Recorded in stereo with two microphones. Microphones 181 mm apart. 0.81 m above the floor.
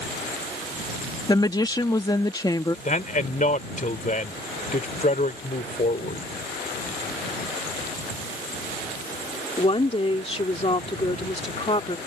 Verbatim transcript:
The magician was in the chamber. Then and not till then did Frederick move forward. One day she resolved to go to Mister Cropper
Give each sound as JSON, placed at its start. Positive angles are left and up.
{"t": 1.3, "sound": "a woman speaking", "side_deg": 20}
{"t": 2.9, "sound": "a man speaking", "side_deg": 45}
{"t": 9.6, "sound": "a woman speaking", "side_deg": 35}